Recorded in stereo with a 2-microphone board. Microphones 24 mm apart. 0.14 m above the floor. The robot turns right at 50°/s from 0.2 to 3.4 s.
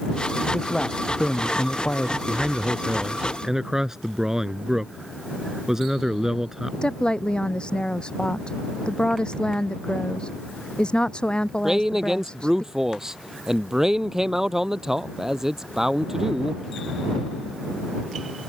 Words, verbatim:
Just that, boom, and the quiet behind the hotel and across the brawling brook was another level top. Step lightly on this narrow spot. The broadest land that grows is not so ample as Brain against brute force, and Brain came out on the top, as it's bound to do.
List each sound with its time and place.
0.5 s a man speaking: straight ahead; by 2.2 s 85° left
2.3 s a man speaking: 90° right; by 6.7 s 30° right
6.8 s a woman speaking: 40° left (ahead or behind)
11.6 s a man speaking: 20° right (ahead or behind)